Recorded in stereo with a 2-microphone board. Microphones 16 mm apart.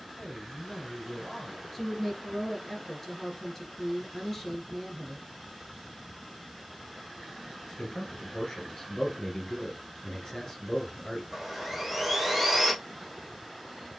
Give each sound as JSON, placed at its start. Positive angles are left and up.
{"t": 0.1, "sound": "a man speaking", "side_deg": 60, "distance_m": 3.0}
{"t": 1.7, "sound": "a woman speaking", "side_deg": 10, "distance_m": 1.6}
{"t": 7.8, "sound": "a man speaking", "side_deg": 35, "distance_m": 1.7}
{"t": 11.3, "sound": "sawing", "side_deg": -5, "distance_m": 1.7}